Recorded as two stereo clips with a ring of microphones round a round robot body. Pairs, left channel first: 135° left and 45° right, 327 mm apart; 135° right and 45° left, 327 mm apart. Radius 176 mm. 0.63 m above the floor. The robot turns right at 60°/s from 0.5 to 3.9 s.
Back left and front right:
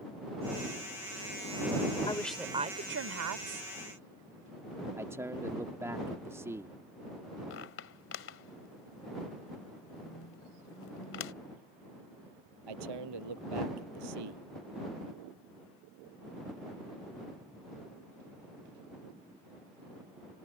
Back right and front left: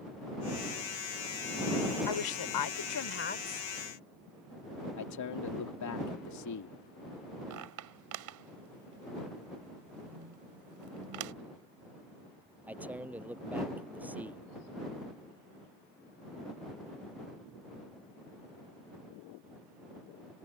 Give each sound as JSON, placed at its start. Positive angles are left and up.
{"t": 2.1, "sound": "a woman speaking", "azimuth_deg": -150}
{"t": 5.0, "sound": "a man speaking", "azimuth_deg": -125}
{"t": 7.5, "sound": "a squeak", "azimuth_deg": 80}
{"t": 12.7, "sound": "a man speaking", "azimuth_deg": -40}